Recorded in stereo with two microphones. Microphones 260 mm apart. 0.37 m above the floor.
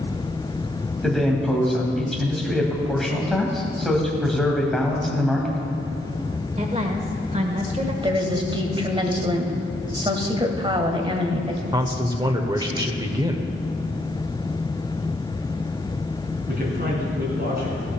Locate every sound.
1.0 s a man speaking: centre (ahead or behind), 2.5 m
6.6 s a woman speaking: 25° right (ahead or behind), 1.0 m
8.0 s a woman speaking: 20° right (ahead or behind), 1.4 m
11.7 s a man speaking: 15° right (ahead or behind), 0.8 m
16.5 s a man speaking: 40° right (ahead or behind), 4.5 m